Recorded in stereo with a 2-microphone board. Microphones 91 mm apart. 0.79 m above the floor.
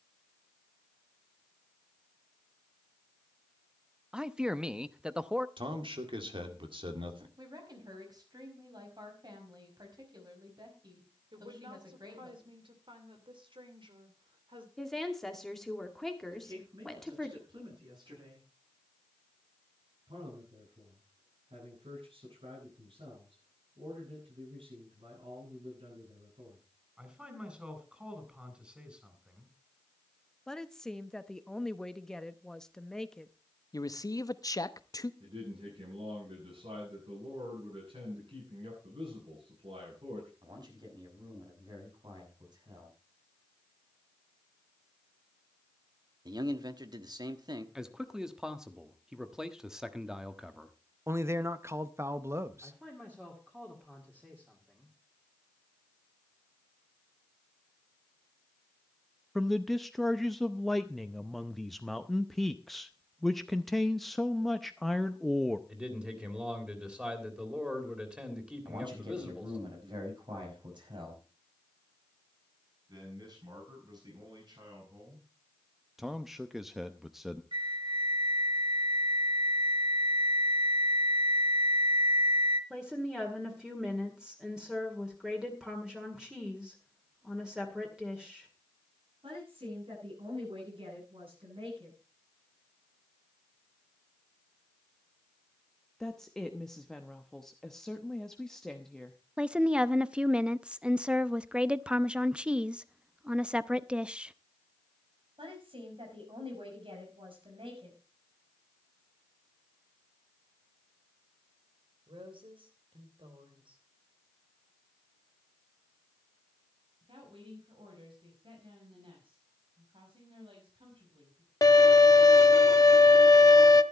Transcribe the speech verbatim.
I fear me that the horse. Tom shook his head but said nothing. We reckon her extremely like our family, particularly Becky, It though would she has not a great look. surprise me to find that this stranger has. His ancestors, who were Quakers, Eighth went to mail just Virginia. at Plymouth yesterday. Parliament, therefore, having first subscribed it themselves, ordered it to be received by all who lived under their authority. I find myself called upon to say something. But it seemed that the only way to get it was to make it. You receive a check to... It didn't take him long to decide that the Lord would attend to keeping up the visible supply of poetry. I want you to get me a room at a very quiet hotel. The young inventor did the same thing. As quickly as possible, he replaced the second dial cover. Only they are not called foul blows. I find myself called upon to say something. From the discharges of lightning among these mountain peaks, which contain so much iron ore. It didn't take him long to decide that the Lord would attend to keeping up the visible. I want you to get me a room at a very quiet hotel. Then Miss Margaret was the only child home? Tom shook his head but said, place in the oven a few minutes and serve with grated Parmesan cheese on a separate dish. But it seemed that the only way to get it was to make it. That's it, Missus Van Raffles, as certainly as we stand here. Place in the oven a few minutes and serve with grated Parmesan cheese on a separate dish. But it seemed that the only way to get it was to make it. Roses and thorns. Without waiting for orders, they sat down in the nest, and crossing their legs comfortably.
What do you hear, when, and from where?
4.1 s a man speaking: 10° right (ahead or behind), 0.6 m
5.6 s a man speaking: 70° right (ahead or behind), 2 m
7.4 s a woman speaking: 50° right (ahead or behind), 4 m
11.3 s a woman speaking: 65° right (ahead or behind), 3 m
14.8 s a woman speaking: 5° left (ahead or behind), 2.5 m
16.3 s a woman speaking: 55° right (ahead or behind), 9.5 m
20.1 s a man speaking: 80° right, 10 m
27.0 s a man speaking: 10° right (ahead or behind), 4 m
30.5 s a woman speaking: 5° left (ahead or behind), 0.9 m
33.7 s a man speaking: 40° left (ahead or behind), 0.8 m
35.2 s a man speaking: 80° right, 8.5 m
40.4 s a man speaking: 55° right (ahead or behind), 6 m
46.2 s a man speaking: 50° right (ahead or behind), 1.3 m
47.8 s a man speaking: 5° right (ahead or behind), 1.3 m
51.1 s a man speaking: 30° right (ahead or behind), 0.9 m
52.6 s a man speaking: 15° right (ahead or behind), 2.5 m
59.4 s a man speaking: centre (ahead or behind), 0.6 m
65.7 s a man speaking: 10° right (ahead or behind), 3 m
68.7 s a man speaking: 60° right (ahead or behind), 5.5 m
72.9 s a man speaking: 50° right (ahead or behind), 7 m
76.0 s a man speaking: 5° right (ahead or behind), 0.7 m
77.5 s a flute: 55° right (ahead or behind), 1.0 m
82.7 s a woman speaking: 10° right (ahead or behind), 2 m
89.2 s a woman speaking: 75° right (ahead or behind), 10 m
96.0 s a woman speaking: 5° left (ahead or behind), 0.9 m
99.4 s a woman speaking: 10° right (ahead or behind), 0.5 m
105.4 s a woman speaking: 75° right (ahead or behind), 6 m
112.1 s a woman speaking: 75° right (ahead or behind), 4 m
117.0 s a woman speaking: 75° right (ahead or behind), 5.5 m
121.6 s a violin: 45° left (ahead or behind), 0.8 m